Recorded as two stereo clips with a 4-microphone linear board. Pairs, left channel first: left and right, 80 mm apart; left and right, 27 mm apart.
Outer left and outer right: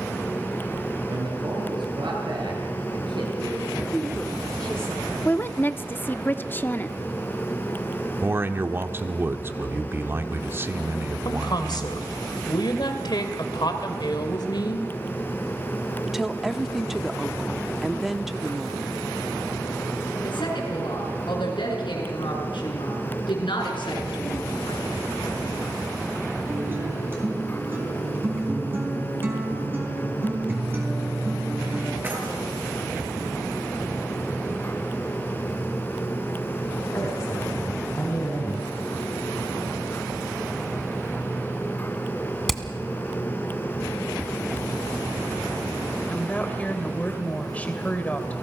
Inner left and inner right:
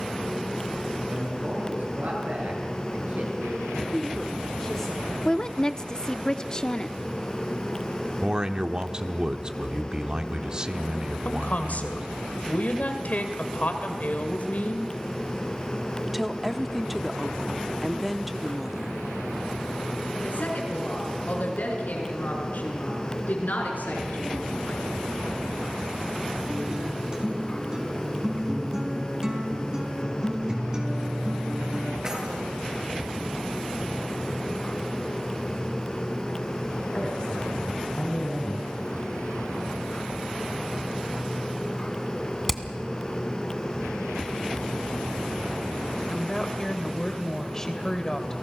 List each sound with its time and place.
1.1 s a man speaking: 70° right (ahead or behind), 8.5 m
3.9 s a woman speaking: 10° left (ahead or behind), 1.7 m
5.2 s a woman speaking: 25° left (ahead or behind), 0.7 m
8.2 s a man speaking: 30° right (ahead or behind), 1.1 m
11.2 s a woman speaking: 60° left (ahead or behind), 2.5 m
16.0 s a woman speaking: 5° right (ahead or behind), 0.6 m
20.2 s a woman speaking: 80° left, 6.5 m
26.5 s a guitar: 25° right (ahead or behind), 4 m
32.0 s keys jangling: 25° right (ahead or behind), 6 m
36.9 s a man speaking: 35° left (ahead or behind), 4.5 m
42.5 s hammering: centre (ahead or behind), 1.4 m
46.1 s a woman speaking: 20° left (ahead or behind), 2.5 m